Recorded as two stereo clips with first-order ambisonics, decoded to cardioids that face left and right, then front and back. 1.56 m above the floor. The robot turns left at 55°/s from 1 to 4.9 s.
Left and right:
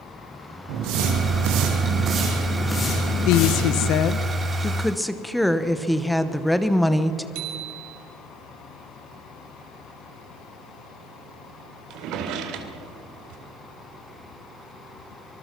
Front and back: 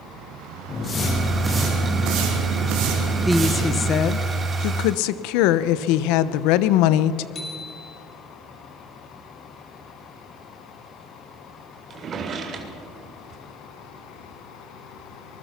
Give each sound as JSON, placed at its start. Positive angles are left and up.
{"t": 0.7, "sound": "footsteps", "azimuth_deg": -70, "distance_m": 4.5}
{"t": 3.2, "sound": "a woman speaking", "azimuth_deg": 95, "distance_m": 0.9}
{"t": 7.3, "sound": "a bicycle bell", "azimuth_deg": -70, "distance_m": 3.5}
{"t": 11.9, "sound": "a drawer", "azimuth_deg": -120, "distance_m": 2.0}